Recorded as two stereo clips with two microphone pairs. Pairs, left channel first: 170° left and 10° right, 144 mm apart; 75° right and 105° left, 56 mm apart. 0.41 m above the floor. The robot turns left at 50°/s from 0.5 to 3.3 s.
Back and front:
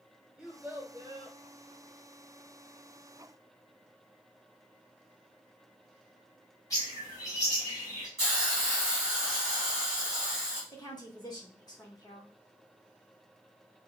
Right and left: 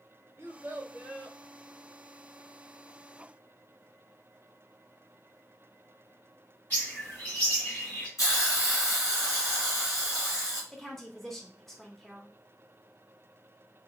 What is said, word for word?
You go, girl. The county physician, explained Carol.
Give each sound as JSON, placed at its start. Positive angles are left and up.
{"t": 0.4, "sound": "a child speaking", "azimuth_deg": 70, "distance_m": 0.8}
{"t": 6.7, "sound": "a bird", "azimuth_deg": -130, "distance_m": 2.0}
{"t": 8.2, "sound": "a hiss", "azimuth_deg": -95, "distance_m": 2.0}
{"t": 10.7, "sound": "a woman speaking", "azimuth_deg": -160, "distance_m": 0.9}